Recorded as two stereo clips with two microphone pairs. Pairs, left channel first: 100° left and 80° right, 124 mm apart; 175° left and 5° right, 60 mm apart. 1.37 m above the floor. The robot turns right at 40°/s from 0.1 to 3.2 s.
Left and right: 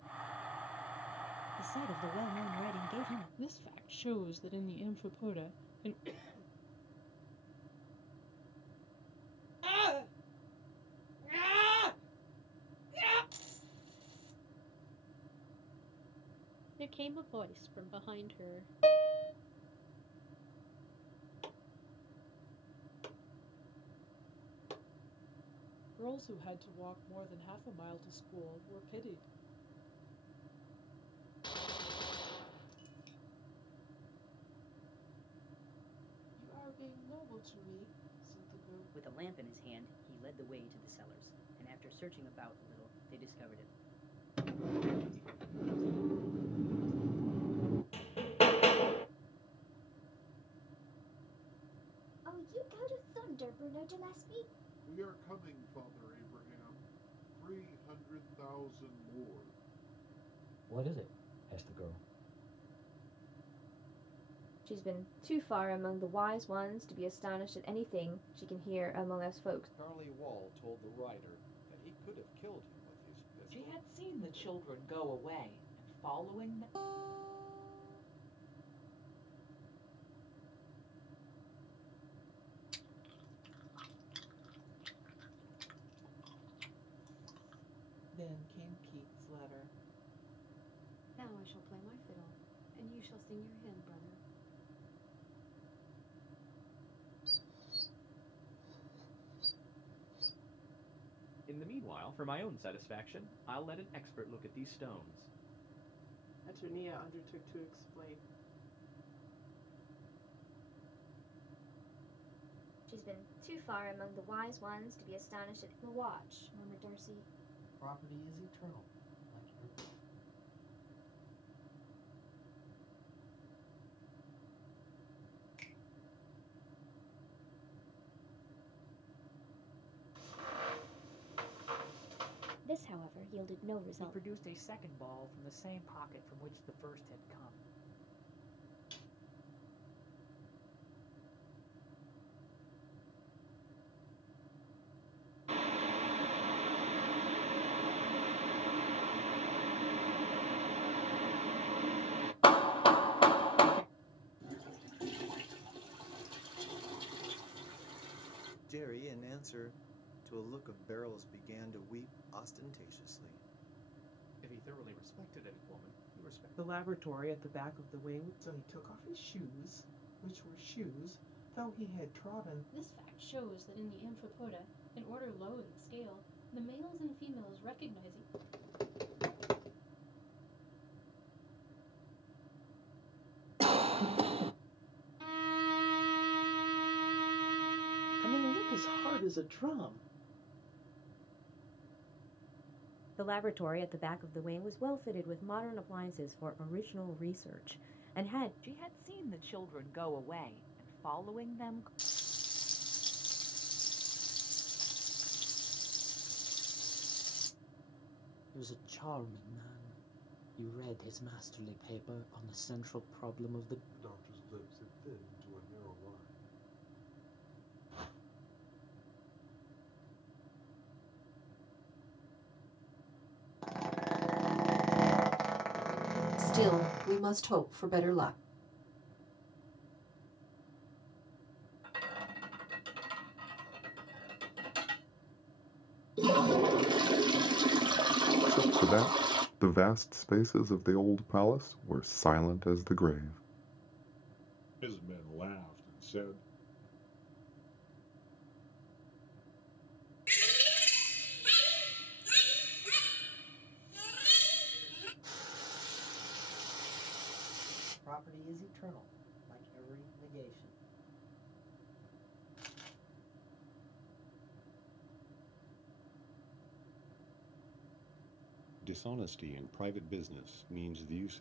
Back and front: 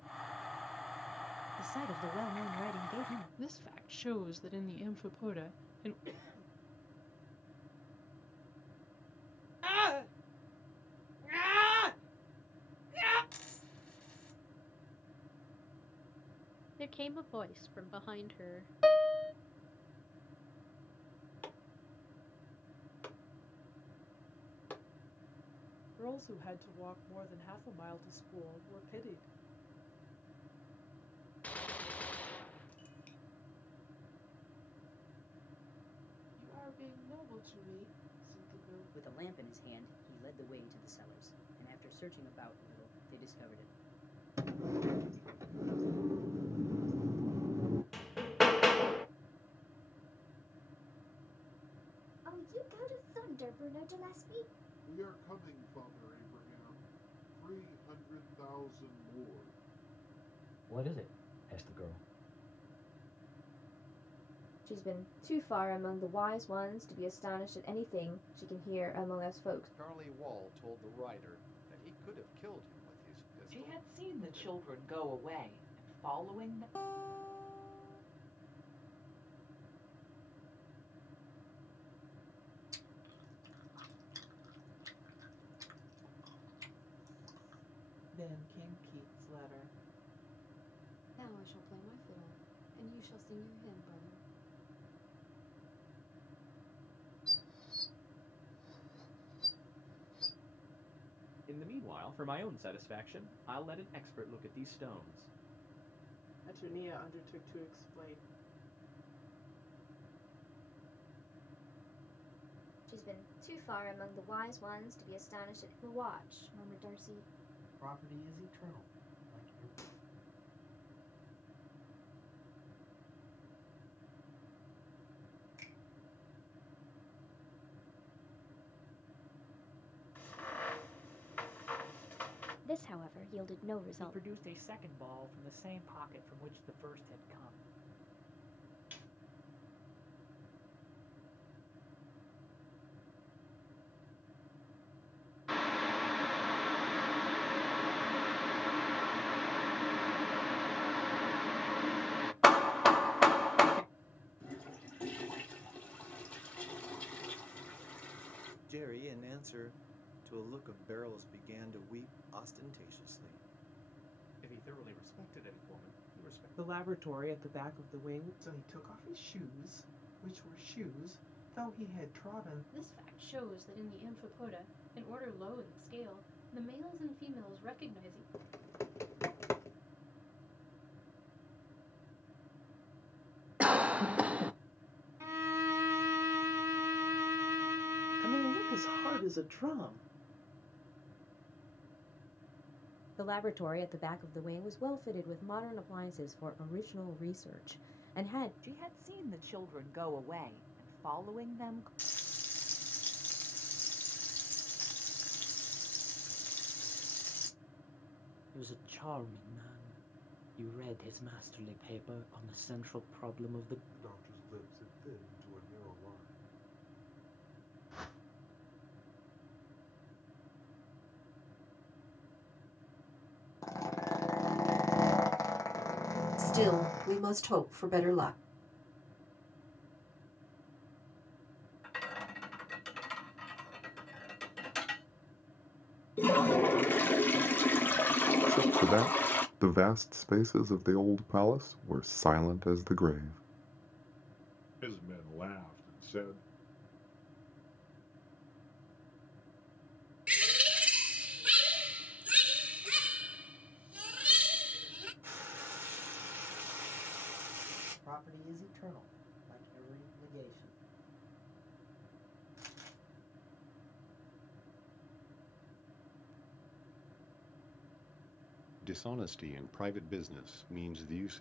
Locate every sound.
1.6 s a woman speaking: 70° left, 0.8 m; by 3.3 s 135° left, 0.8 m
3.4 s a woman speaking: 95° left, 0.6 m
6.0 s a cough: 5° left, 1.9 m
9.6 s a scream: 60° right, 1.0 m
13.3 s a dropped coin: 110° right, 2.5 m
16.8 s a woman speaking: 105° right, 0.6 m
18.8 s a piano: 80° left, 0.6 m
21.4 s chopping: 120° left, 1.7 m
26.0 s a woman speaking: 135° left, 0.7 m
31.4 s a gunshot: 120° left, 0.6 m
36.4 s a woman speaking: 55° left, 2.5 m
38.9 s a man speaking: 160° right, 1.1 m
44.4 s a sliding door: straight ahead, 0.6 m
47.9 s hammering: 85° left, 1.0 m
52.2 s a woman speaking: 30° right, 2.0 m
54.9 s a man speaking: 170° left, 1.3 m
60.7 s a man speaking: 115° right, 2.5 m
64.7 s a woman speaking: 165° right, 0.7 m
69.8 s a man speaking: 75° left, 0.9 m
73.5 s a woman speaking: 65° left, 2 m
76.8 s a guitar: 125° right, 0.5 m
82.7 s chewing: 5° left, 1.5 m
88.1 s a woman speaking: 50° right, 1.4 m
91.2 s a woman speaking: 170° left, 1.6 m
97.3 s dishes clattering: 105° right, 1.2 m
101.5 s a man speaking: 30° left, 0.7 m
106.5 s a woman speaking: 155° left, 2 m
112.9 s a woman speaking: 155° right, 1.6 m
115.8 s a woman speaking: 65° right, 0.9 m
117.8 s a man speaking: 55° left, 2.5 m
119.8 s a microwave: 150° left, 0.8 m
125.6 s a finger snap: 15° left, 1.6 m
130.2 s a crack: 125° right, 2 m
132.7 s a woman speaking: 105° right, 0.6 m
134.0 s a man speaking: 40° left, 1.0 m
138.9 s a snare drum: 55° left, 2.5 m
145.5 s boiling: 90° right, 0.5 m
152.4 s hammering: 85° left, 1.0 m
154.4 s a toilet flushing: 120° right, 2 m
158.7 s a man speaking: 35° left, 0.6 m
164.4 s a man speaking: 140° right, 1.2 m
166.6 s a woman speaking: 15° right, 1.1 m
168.4 s a woman speaking: 65° left, 2 m
172.7 s a woman speaking: 65° left, 2 m
178.3 s typing on a keyboard: 145° left, 0.7 m
183.6 s a cough: 60° right, 0.6 m
185.2 s a violin: 30° right, 1.1 m
188.2 s a woman speaking: 35° right, 1.9 m
193.2 s a woman speaking: 165° left, 0.8 m
198.6 s a woman speaking: 30° left, 0.6 m
202.0 s frying: 130° left, 1.0 m
208.5 s a woman speaking: 45° left, 0.7 m
213.9 s a man speaking: 35° right, 2.5 m
217.9 s a whoosh: 80° right, 0.6 m
223.6 s a zipper: straight behind, 0.9 m
226.4 s a woman speaking: 30° right, 2.5 m
231.8 s a rattle: 100° right, 0.9 m
236.2 s a toilet flushing: 130° right, 0.7 m
238.5 s a man speaking: 30° left, 0.6 m
244.8 s a man speaking: 120° left, 1.2 m
250.3 s a bird: 40° left, 0.5 m
255.2 s frying: 40° right, 1.5 m
258.1 s a man speaking: 15° right, 2 m
262.6 s crumpling: 20° left, 1.9 m
268.8 s a man speaking: 75° right, 0.6 m